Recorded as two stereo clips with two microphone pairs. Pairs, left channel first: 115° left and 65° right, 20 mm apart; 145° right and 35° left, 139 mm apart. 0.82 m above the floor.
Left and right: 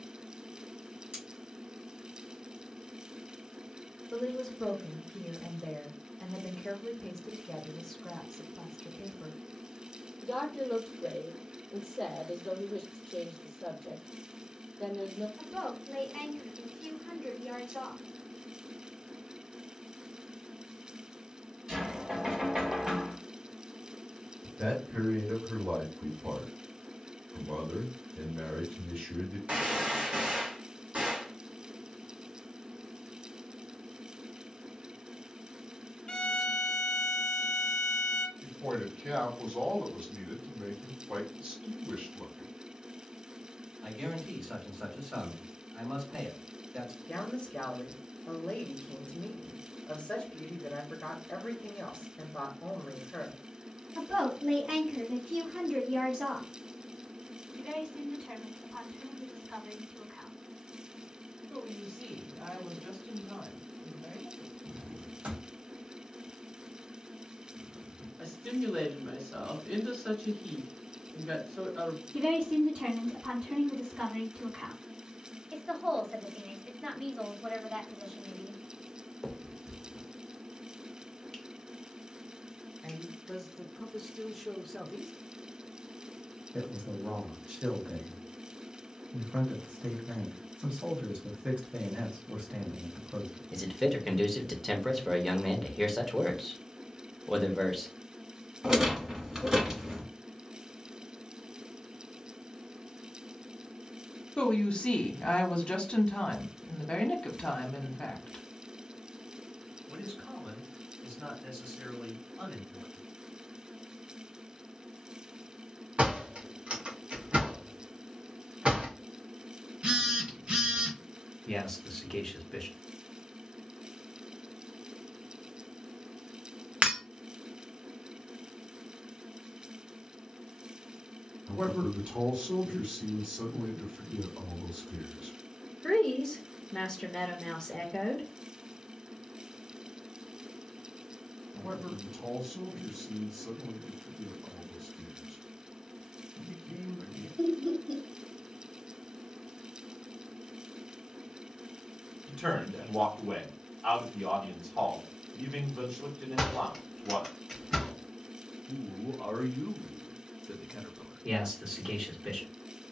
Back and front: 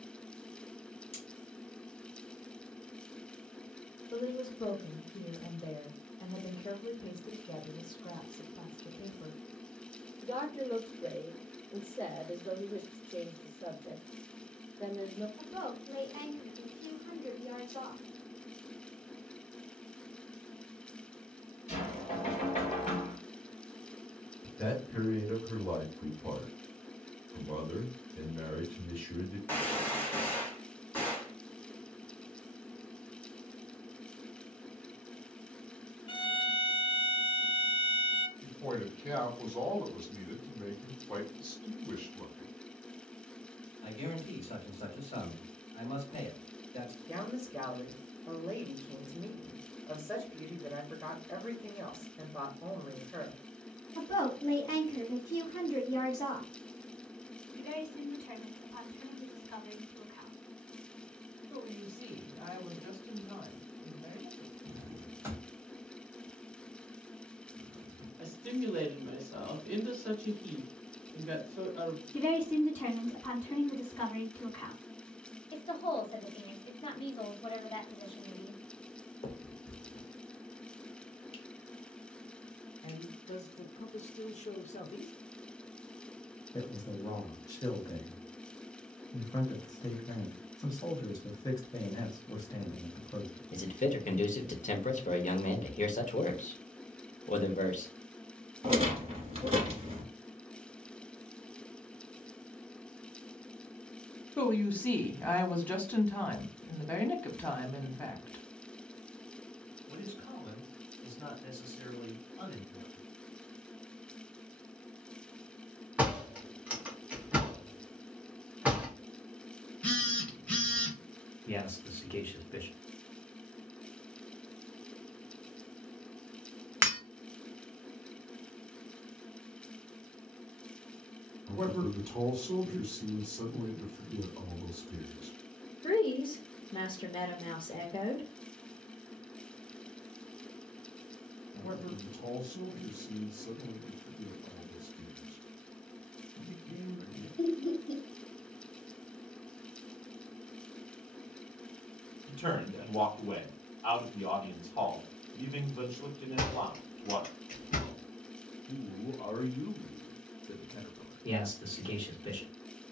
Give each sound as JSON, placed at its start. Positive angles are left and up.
{"t": 1.1, "sound": "cutlery clinking", "azimuth_deg": -100, "distance_m": 1.2}
{"t": 4.1, "sound": "a woman speaking", "azimuth_deg": -170, "distance_m": 0.8}
{"t": 10.2, "sound": "a woman speaking", "azimuth_deg": -70, "distance_m": 1.5}
{"t": 15.4, "sound": "a woman speaking", "azimuth_deg": -35, "distance_m": 1.6}
{"t": 21.7, "sound": "knocking", "azimuth_deg": -110, "distance_m": 1.4}
{"t": 24.4, "sound": "a man speaking", "azimuth_deg": -65, "distance_m": 1.7}
{"t": 29.5, "sound": "a gunshot", "azimuth_deg": -70, "distance_m": 1.1}
{"t": 36.1, "sound": "a violin", "azimuth_deg": 160, "distance_m": 0.6}
{"t": 38.4, "sound": "a man speaking", "azimuth_deg": -65, "distance_m": 1.5}
{"t": 43.8, "sound": "a man speaking", "azimuth_deg": -110, "distance_m": 1.5}
{"t": 47.1, "sound": "a man speaking", "azimuth_deg": 120, "distance_m": 0.7}
{"t": 54.0, "sound": "a woman speaking", "azimuth_deg": -85, "distance_m": 1.3}
{"t": 57.6, "sound": "a woman speaking", "azimuth_deg": -75, "distance_m": 2.0}
{"t": 61.5, "sound": "a woman speaking", "azimuth_deg": -70, "distance_m": 2.0}
{"t": 64.7, "sound": "a drawer", "azimuth_deg": -40, "distance_m": 0.8}
{"t": 68.2, "sound": "a woman speaking", "azimuth_deg": -65, "distance_m": 1.9}
{"t": 72.1, "sound": "a woman speaking", "azimuth_deg": -70, "distance_m": 2.0}
{"t": 75.5, "sound": "a woman speaking", "azimuth_deg": -110, "distance_m": 0.8}
{"t": 79.2, "sound": "a finger snap", "azimuth_deg": -170, "distance_m": 0.6}
{"t": 82.8, "sound": "a man speaking", "azimuth_deg": -140, "distance_m": 0.7}
{"t": 86.5, "sound": "a man speaking", "azimuth_deg": -85, "distance_m": 1.0}
{"t": 93.5, "sound": "a man speaking", "azimuth_deg": -140, "distance_m": 0.7}
{"t": 98.6, "sound": "a rattle", "azimuth_deg": -5, "distance_m": 1.2}
{"t": 104.4, "sound": "a woman speaking", "azimuth_deg": 135, "distance_m": 0.7}
{"t": 109.9, "sound": "a man speaking", "azimuth_deg": -65, "distance_m": 1.8}
{"t": 116.0, "sound": "a door slam", "azimuth_deg": -45, "distance_m": 0.9}
{"t": 119.8, "sound": "a phone buzzing", "azimuth_deg": -65, "distance_m": 0.9}
{"t": 121.5, "sound": "a man speaking", "azimuth_deg": 160, "distance_m": 0.6}
{"t": 126.8, "sound": "breaking glass", "azimuth_deg": -40, "distance_m": 0.8}
{"t": 131.5, "sound": "a man speaking", "azimuth_deg": -65, "distance_m": 1.9}
{"t": 135.8, "sound": "a woman speaking", "azimuth_deg": 175, "distance_m": 0.5}
{"t": 141.5, "sound": "a man speaking", "azimuth_deg": -150, "distance_m": 1.0}
{"t": 147.4, "sound": "laughter", "azimuth_deg": -100, "distance_m": 0.9}
{"t": 152.3, "sound": "a man speaking", "azimuth_deg": -100, "distance_m": 1.5}
{"t": 156.4, "sound": "a door slam", "azimuth_deg": -155, "distance_m": 0.8}
{"t": 158.7, "sound": "a man speaking", "azimuth_deg": -125, "distance_m": 0.6}
{"t": 161.2, "sound": "a man speaking", "azimuth_deg": -100, "distance_m": 1.4}